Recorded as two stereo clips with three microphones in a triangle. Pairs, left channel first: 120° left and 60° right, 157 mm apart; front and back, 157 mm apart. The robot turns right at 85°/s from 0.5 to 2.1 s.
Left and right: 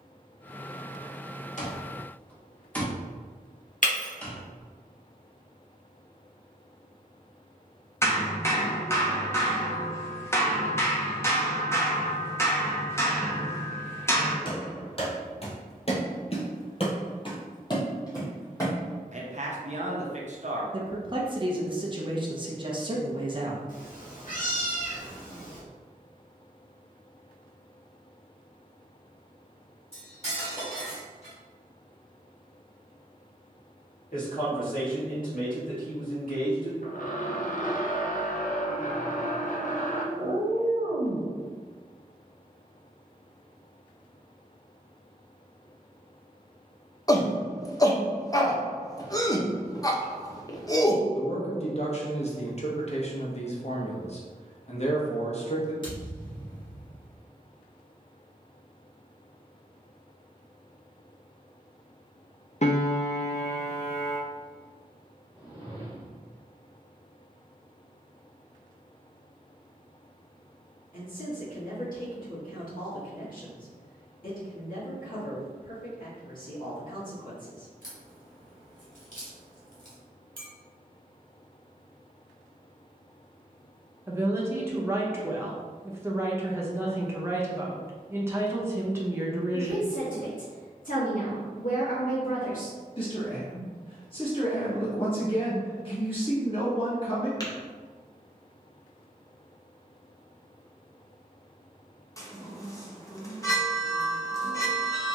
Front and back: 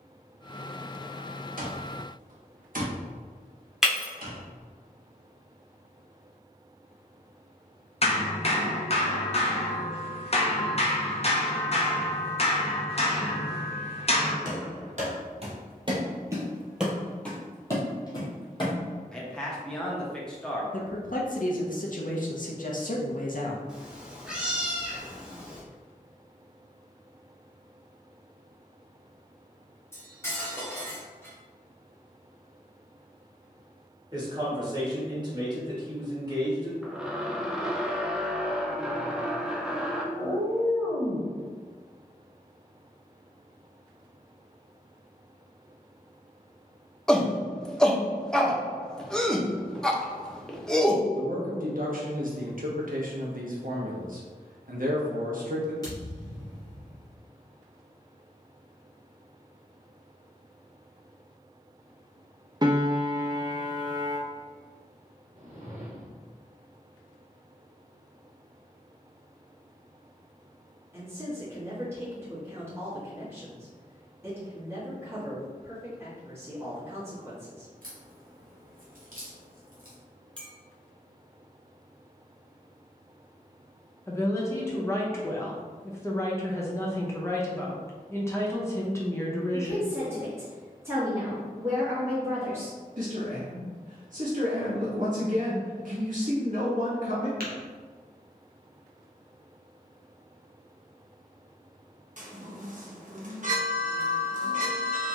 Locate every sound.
1.6 s an alarm clock: 155° left, 0.8 m; by 4.4 s 160° right, 0.8 m
3.8 s breaking glass: 95° left, 1.1 m
8.0 s hammering: 50° left, 0.7 m
14.4 s running footsteps: 170° left, 1.6 m; by 18.8 s 50° left, 1.8 m
19.1 s a man speaking: 85° right, 0.7 m
20.7 s a man speaking: 10° right, 0.6 m
23.7 s a cat meowing: 95° left, 1.1 m
29.9 s cutlery clinking: 75° left, 1.8 m
34.1 s a man speaking: 120° left, 1.7 m
36.8 s a squeak: 95° left, 0.6 m
40.1 s a cat meowing: 90° right, 1.0 m
47.1 s a shout: 80° left, 0.6 m
51.1 s a man speaking: 165° left, 0.9 m
55.8 s a thud: 65° left, 1.9 m
62.6 s a piano: 125° left, 0.7 m
65.3 s a whoosh: straight behind, 0.8 m
70.9 s a man speaking: 105° left, 1.7 m
77.8 s a crack: 155° left, 1.3 m
80.4 s a clink: 80° right, 0.7 m
84.1 s a woman speaking: 25° right, 0.6 m
89.5 s a woman speaking: 110° left, 0.8 m
93.0 s a man speaking: 165° left, 1.5 m
97.4 s tapping: 175° right, 0.9 m
102.2 s a chime: 175° right, 0.7 m